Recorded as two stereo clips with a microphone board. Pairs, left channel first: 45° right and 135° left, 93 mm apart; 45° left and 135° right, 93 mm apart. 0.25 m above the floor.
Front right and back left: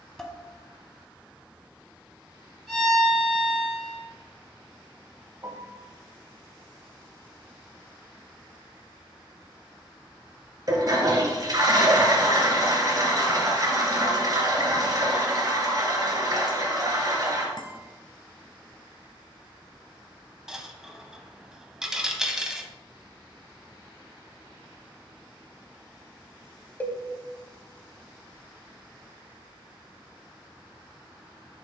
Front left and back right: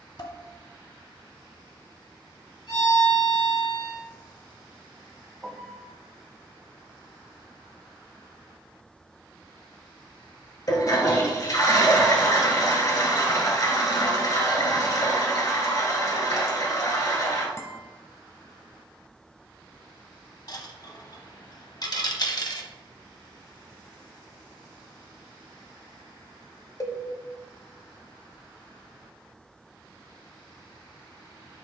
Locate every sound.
0.2 s dishes clattering: 40° left, 1.0 m
2.7 s a violin: 45° left, 3.5 m
5.4 s a piano: 140° left, 0.6 m
10.7 s a toilet flushing: 90° left, 1.6 m
17.6 s a guitar: 10° right, 1.0 m
20.5 s a dropped coin: 55° left, 0.8 m
26.8 s a cowbell: 25° left, 0.8 m